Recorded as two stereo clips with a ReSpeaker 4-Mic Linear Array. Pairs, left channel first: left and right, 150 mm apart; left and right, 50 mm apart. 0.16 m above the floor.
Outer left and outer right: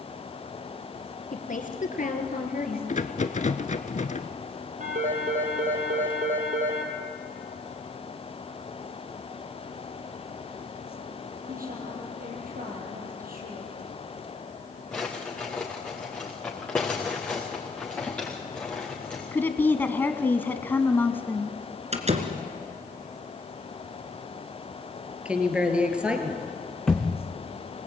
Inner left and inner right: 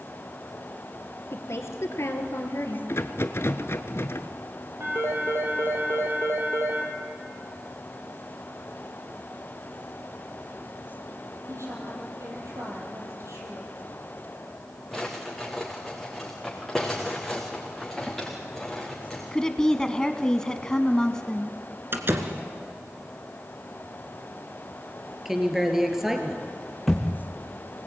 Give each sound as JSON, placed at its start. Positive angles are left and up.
{"t": 1.3, "sound": "a woman speaking", "side_deg": 60, "distance_m": 2.5}
{"t": 2.9, "sound": "a rattle", "side_deg": 55, "distance_m": 1.0}
{"t": 4.8, "sound": "a phone ringing", "side_deg": -55, "distance_m": 3.5}
{"t": 11.5, "sound": "a woman speaking", "side_deg": -75, "distance_m": 6.0}
{"t": 14.9, "sound": "a drawer", "side_deg": 10, "distance_m": 4.5}
{"t": 19.3, "sound": "a woman speaking", "side_deg": 15, "distance_m": 1.1}
{"t": 21.9, "sound": "a door slam", "side_deg": -50, "distance_m": 1.9}
{"t": 25.2, "sound": "a woman speaking", "side_deg": -5, "distance_m": 2.5}
{"t": 26.9, "sound": "a thud", "side_deg": 5, "distance_m": 2.5}